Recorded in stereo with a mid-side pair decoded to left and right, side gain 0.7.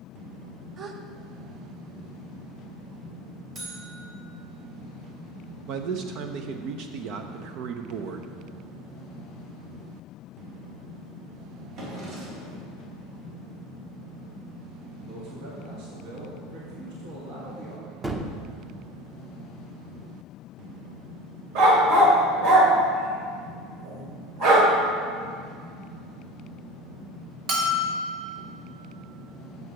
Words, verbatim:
By this time, they had reached the yacht and hurried aboard. Those who have passed the bill refuse to allow the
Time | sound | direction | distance
0.8 | a gasp | 35° right | 0.8 m
3.5 | a buzzer | 40° right | 2.5 m
5.7 | a man speaking | 60° right | 0.6 m
11.8 | a drawer | 60° right | 3.5 m
15.1 | a man speaking | 70° right | 1.9 m
18.0 | a gunshot | 15° right | 0.7 m
21.6 | a dog barking | 65° right | 1.9 m
27.5 | a bell | 55° right | 1.6 m